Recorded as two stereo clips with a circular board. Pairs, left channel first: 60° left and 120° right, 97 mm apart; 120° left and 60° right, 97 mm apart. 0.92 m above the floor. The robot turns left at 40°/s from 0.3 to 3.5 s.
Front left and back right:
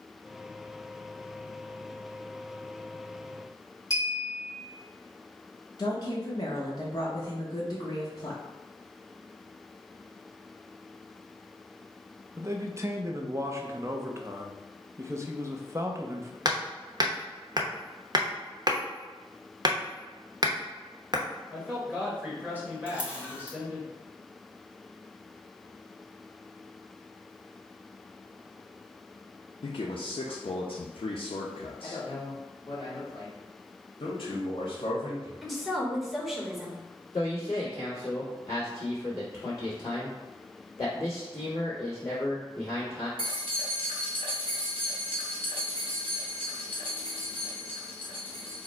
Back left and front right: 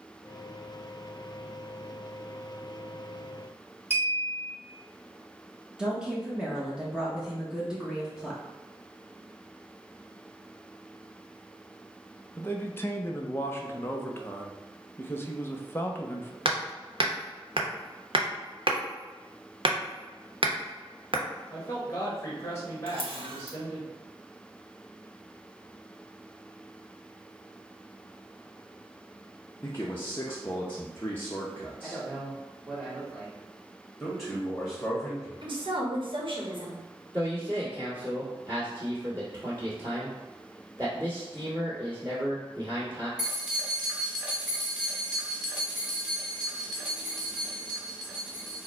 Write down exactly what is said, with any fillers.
Don came from Maryland and brought with him a good degree of pluck. But they detained him in Washington overtime because he was a fountain of... I felt Godfrey press me back and descended. I think it was six bullets and three sword cuts. I don't know what I look like. No two are starving. And so with socialism. So you say, Council, asked he for the twentieth time, that this steamer is never behind time?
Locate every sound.
3.9 s a clink: 5° left, 1.4 m
5.8 s a woman speaking: 20° left, 0.9 m
12.4 s a man speaking: straight behind, 0.6 m
16.4 s hammering: 80° right, 0.8 m
21.5 s a man speaking: 170° left, 1.5 m
22.9 s a camera shutter: 40° right, 1.0 m
29.6 s a man speaking: 55° left, 0.6 m
31.8 s a man speaking: 25° left, 1.7 m
34.0 s a man speaking: 30° left, 1.5 m
35.4 s a woman speaking: 30° right, 1.1 m
37.1 s a man speaking: straight ahead, 1.9 m
43.2 s keys jangling: 150° right, 2 m